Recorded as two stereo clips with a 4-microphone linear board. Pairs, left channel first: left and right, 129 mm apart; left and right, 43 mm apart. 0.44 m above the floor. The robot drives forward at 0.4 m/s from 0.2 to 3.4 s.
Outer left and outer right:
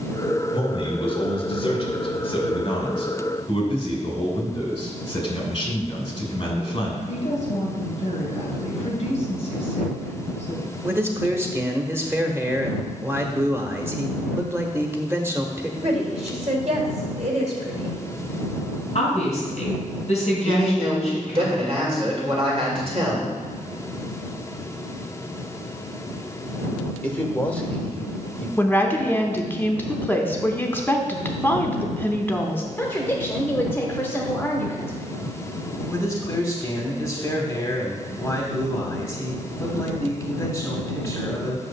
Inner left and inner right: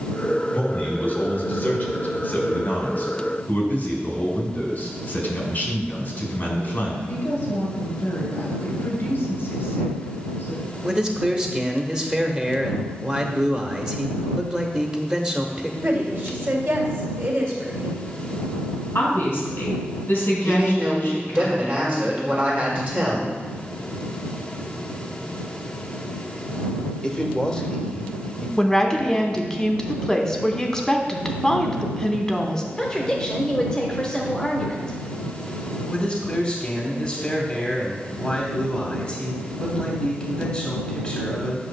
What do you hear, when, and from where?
0.5 s a man speaking: 45° left (ahead or behind), 1.8 m; by 7.0 s 40° left (ahead or behind), 1.9 m
7.1 s a woman speaking: 55° left (ahead or behind), 2.5 m
10.8 s a man speaking: 20° right (ahead or behind), 0.7 m
15.8 s a woman speaking: 65° right (ahead or behind), 1.7 m
18.9 s a woman speaking: 55° left (ahead or behind), 3.5 m
20.4 s a man speaking: 40° right (ahead or behind), 2.0 m
27.0 s a man speaking: 10° left (ahead or behind), 0.9 m
28.6 s a woman speaking: 15° left (ahead or behind), 0.7 m
32.8 s a woman speaking: 20° left (ahead or behind), 0.9 m
35.9 s a man speaking: 20° left (ahead or behind), 0.8 m